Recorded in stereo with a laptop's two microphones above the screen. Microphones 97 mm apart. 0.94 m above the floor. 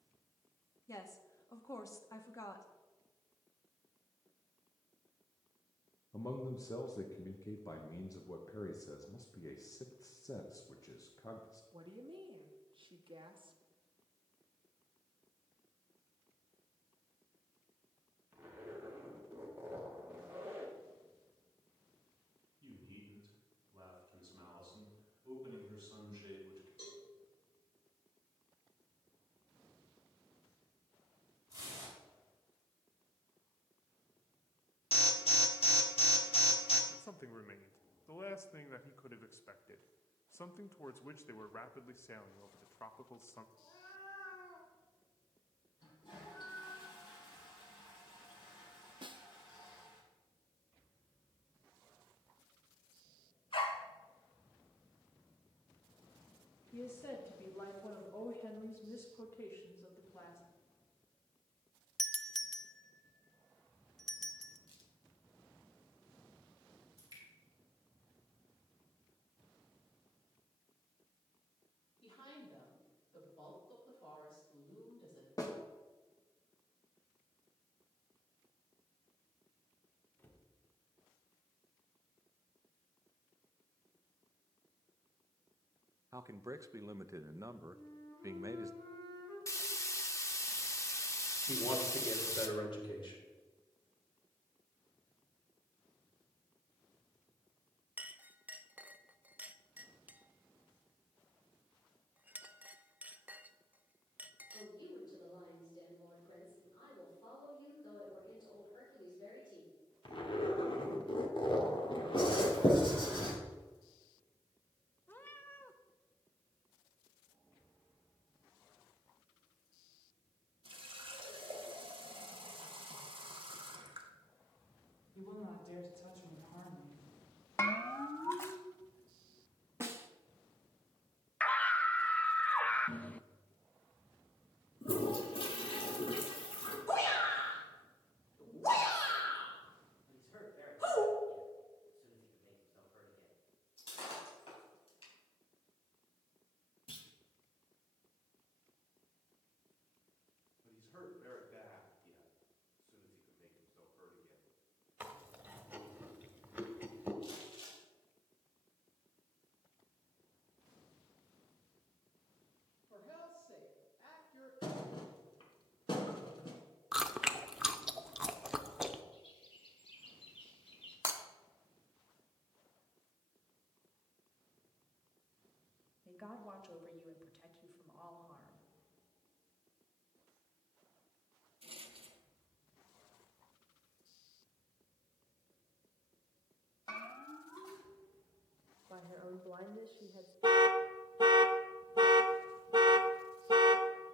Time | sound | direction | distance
0.9 | a woman speaking | 35° left (ahead or behind) | 1.3 m
6.1 | a man speaking | 35° left (ahead or behind) | 0.8 m
11.7 | a woman speaking | 65° right (ahead or behind) | 1.2 m
18.3 | a zipper | 25° right (ahead or behind) | 1.6 m
22.6 | a man speaking | 45° right (ahead or behind) | 3.5 m
26.8 | a cowbell | 80° left | 3.5 m
31.5 | tearing paper | 35° right (ahead or behind) | 5 m
34.9 | an alarm | 85° left | 1.6 m
36.9 | a man speaking | 25° left (ahead or behind) | 0.5 m
43.5 | a cat meowing | 35° left (ahead or behind) | 2 m
45.8 | a toilet flushing | 55° left (ahead or behind) | 5 m
49.0 | a snare drum | 60° right (ahead or behind) | 0.5 m
53.5 | a dog barking | 65° left (ahead or behind) | 1.3 m
56.7 | a woman speaking | 25° left (ahead or behind) | 1.5 m
62.0 | a doorbell | 5° left (ahead or behind) | 0.7 m
64.7 | a crack | 65° left (ahead or behind) | 2 m
67.0 | dripping | 35° right (ahead or behind) | 3.5 m
72.0 | a woman speaking | 75° left (ahead or behind) | 5.5 m
75.4 | a snare drum | 40° left (ahead or behind) | 1.9 m
80.2 | a cupboard door | 20° left (ahead or behind) | 1.1 m
86.1 | a man speaking | 35° right (ahead or behind) | 0.5 m
87.7 | a flute | 25° left (ahead or behind) | 5 m
89.5 | frying | 30° left (ahead or behind) | 0.9 m
91.5 | a man speaking | 55° left (ahead or behind) | 2.5 m
98.0 | a clink | 15° right (ahead or behind) | 0.5 m
104.5 | a woman speaking | 45° left (ahead or behind) | 3.5 m
110.0 | a zipper | 55° left (ahead or behind) | 1.2 m
112.1 | writing | 65° left (ahead or behind) | 5 m
115.1 | a cat meowing | 20° left (ahead or behind) | 0.7 m
120.7 | a running tap | 65° right (ahead or behind) | 1.1 m
125.2 | a woman speaking | 80° left | 3.5 m
127.6 | a bell | 25° left (ahead or behind) | 1.0 m
129.8 | a snare drum | 25° right (ahead or behind) | 0.6 m
131.4 | a scream | 15° left (ahead or behind) | 0.6 m
134.8 | a toilet flushing | 70° left (ahead or behind) | 1.9 m
136.9 | a shout | 30° left (ahead or behind) | 3 m
140.1 | a man speaking | 30° left (ahead or behind) | 5.5 m
143.8 | breaking glass | 85° left | 3.5 m
146.9 | a clunk | 65° left (ahead or behind) | 1.6 m
150.6 | a man speaking | 20° left (ahead or behind) | 2.5 m
155.0 | chewing | 15° right (ahead or behind) | 1.4 m
157.2 | crumpling | 75° left (ahead or behind) | 3.5 m
162.9 | a woman speaking | 65° left (ahead or behind) | 2.5 m
164.6 | a thud | 60° left (ahead or behind) | 1.8 m
166.9 | chewing | 5° right (ahead or behind) | 0.6 m
169.1 | a bird | 75° left (ahead or behind) | 1.5 m
171.1 | breaking glass | 30° right (ahead or behind) | 0.7 m
176.1 | a woman speaking | 5° right (ahead or behind) | 1.7 m
181.6 | a rattle | 85° right | 0.9 m
186.9 | a bell | 45° left (ahead or behind) | 4 m
188.9 | a woman speaking | 55° right (ahead or behind) | 1.1 m
190.4 | an alarm | 50° right (ahead or behind) | 0.7 m